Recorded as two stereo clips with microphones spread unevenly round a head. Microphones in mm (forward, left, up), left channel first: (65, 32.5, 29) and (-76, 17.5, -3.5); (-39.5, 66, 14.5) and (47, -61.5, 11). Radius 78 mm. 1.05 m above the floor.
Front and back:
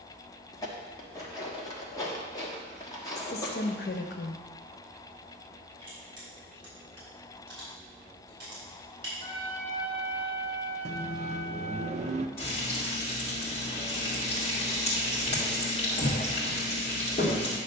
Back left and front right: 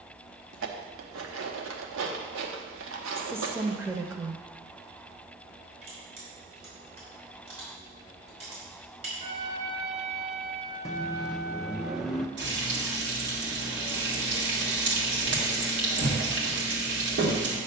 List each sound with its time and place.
0.5 s dishes clattering: 60° right, 1.0 m
3.1 s a woman speaking: 20° left, 1.0 m
5.8 s crushing: 110° right, 4.5 m
9.2 s a trumpet: 100° right, 3 m
10.8 s a microwave: 140° right, 0.6 m
12.4 s frying: 50° right, 2 m